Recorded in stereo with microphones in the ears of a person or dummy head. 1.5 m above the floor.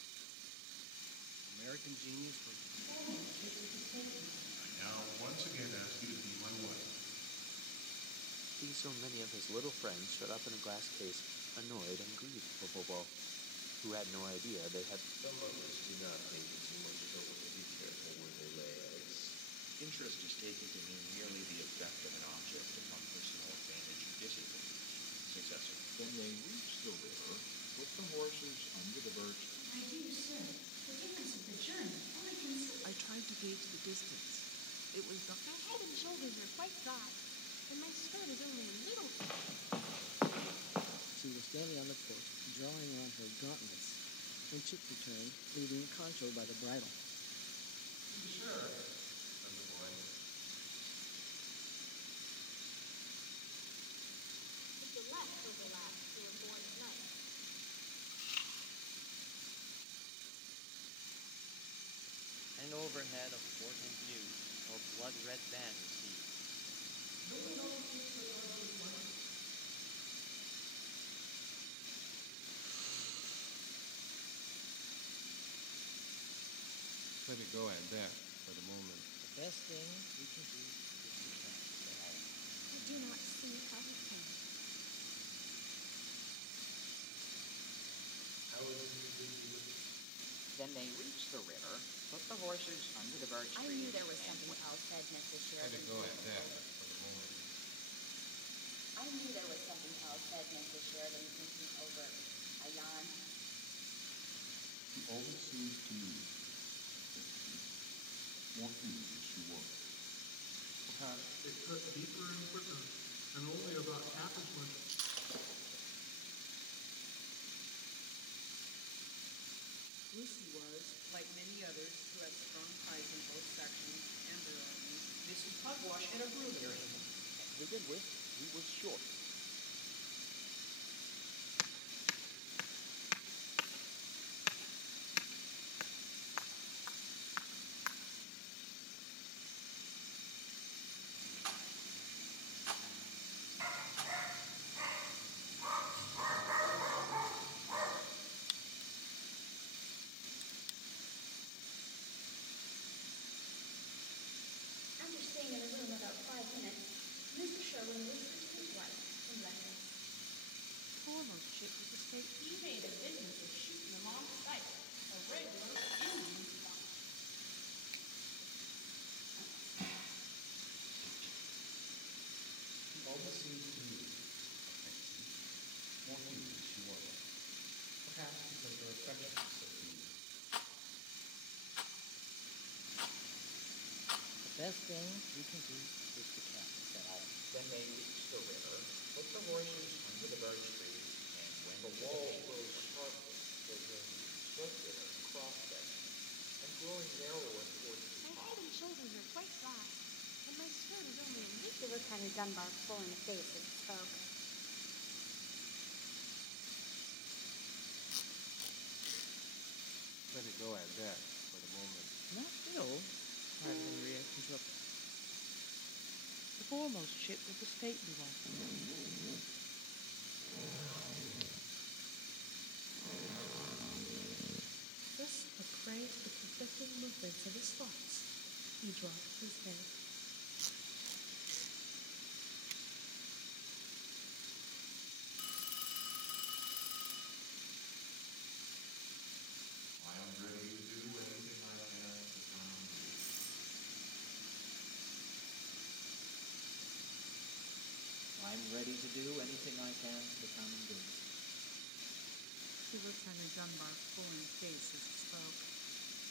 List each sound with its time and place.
1.5 s a man speaking: 40° right (ahead or behind), 1.3 m; by 2.7 s 50° right (ahead or behind), 0.9 m
2.8 s a woman speaking: 55° right (ahead or behind), 8 m
4.6 s a man speaking: 55° right (ahead or behind), 8.5 m
8.6 s a man speaking: 15° right (ahead or behind), 0.7 m
15.2 s a man speaking: 55° left (ahead or behind), 6.5 m
19.8 s a man speaking: 35° right (ahead or behind), 2.5 m
25.9 s a man speaking: 50° left (ahead or behind), 1.4 m
29.6 s a woman speaking: 45° right (ahead or behind), 10 m
32.8 s a woman speaking: 70° right (ahead or behind), 0.7 m
35.5 s a woman speaking: 75° left (ahead or behind), 1.8 m
39.2 s footsteps: 10° left (ahead or behind), 5.5 m; by 40.9 s centre (ahead or behind), 4 m
41.2 s a man speaking: 60° left (ahead or behind), 0.6 m
48.1 s a man speaking: 80° right, 8.5 m
54.8 s a woman speaking: 85° left, 5 m
58.1 s chewing: 50° left (ahead or behind), 4.5 m
62.6 s a man speaking: 5° left (ahead or behind), 0.9 m
67.2 s a man speaking: 75° right (ahead or behind), 9.5 m
72.5 s snoring: 65° right (ahead or behind), 1.1 m
77.3 s a man speaking: 70° right (ahead or behind), 0.6 m
79.2 s a man speaking: 40° left (ahead or behind), 0.7 m
82.7 s a woman speaking: 85° right, 1.7 m
88.5 s a man speaking: 85° right, 6.5 m
90.5 s a man speaking: centre (ahead or behind), 1.4 m
93.5 s a woman speaking: 65° right (ahead or behind), 1.0 m
95.6 s a man speaking: 65° right (ahead or behind), 6 m
99.0 s a woman speaking: 15° right (ahead or behind), 4.5 m
105.0 s a man speaking: 35° right (ahead or behind), 2.5 m
111.4 s a man speaking: 90° left, 5.5 m
114.9 s breaking glass: 70° right (ahead or behind), 4.5 m
120.1 s a woman speaking: 45° right (ahead or behind), 2.5 m
125.2 s a man speaking: 45° right (ahead or behind), 5.5 m
127.5 s a man speaking: 35° right (ahead or behind), 0.6 m
131.6 s hammering: 75° left (ahead or behind), 1.2 m
141.4 s a rattle: 75° right (ahead or behind), 2.5 m
143.6 s a dog barking: 15° right (ahead or behind), 4 m
148.5 s a crack: 60° left (ahead or behind), 0.6 m
155.0 s a woman speaking: 45° right (ahead or behind), 6.5 m
161.0 s a woman speaking: 80° right, 1.1 m
162.4 s a woman speaking: 45° left (ahead or behind), 8 m
165.8 s dishes clattering: 25° left (ahead or behind), 0.9 m
167.9 s a finger snap: 20° right (ahead or behind), 0.9 m
169.4 s a cupboard door: 35° right (ahead or behind), 5.5 m
172.9 s a man speaking: 45° right (ahead or behind), 7 m
179.4 s a rattle: 60° left (ahead or behind), 1.2 m
184.4 s a man speaking: 10° left (ahead or behind), 0.9 m
187.5 s a man speaking: 55° right (ahead or behind), 4 m
191.8 s a man speaking: 10° right (ahead or behind), 4 m
198.2 s a woman speaking: 75° left (ahead or behind), 1.5 m
201.8 s a woman speaking: 15° left (ahead or behind), 1.6 m
208.1 s tape being pulled: 70° left (ahead or behind), 1.5 m
210.3 s a man speaking: 15° left (ahead or behind), 0.8 m
212.3 s a woman speaking: 50° left (ahead or behind), 0.7 m
213.6 s a piano: 75° right (ahead or behind), 2.5 m
216.6 s a woman speaking: 10° left (ahead or behind), 0.7 m
218.4 s a zipper: 5° right (ahead or behind), 1.5 m
225.2 s a woman speaking: 40° right (ahead or behind), 1.8 m
230.6 s tape being pulled: 80° right, 1.3 m
235.4 s a phone ringing: 70° left (ahead or behind), 3 m
240.0 s a man speaking: 80° right, 10 m
243.2 s a doorbell: 75° right (ahead or behind), 4.5 m
248.4 s a man speaking: 20° right (ahead or behind), 2 m
252.9 s a woman speaking: 75° right (ahead or behind), 0.7 m